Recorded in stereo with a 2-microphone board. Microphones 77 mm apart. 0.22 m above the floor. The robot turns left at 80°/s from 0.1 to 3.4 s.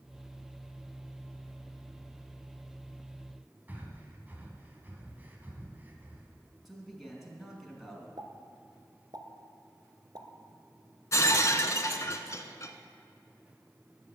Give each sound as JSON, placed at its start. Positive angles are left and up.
{"t": 3.7, "sound": "breathing", "side_deg": -25, "distance_m": 1.9}
{"t": 6.7, "sound": "a man speaking", "side_deg": 0, "distance_m": 2.5}
{"t": 8.2, "sound": "a pop", "side_deg": -75, "distance_m": 1.0}
{"t": 11.1, "sound": "breaking glass", "side_deg": 45, "distance_m": 0.9}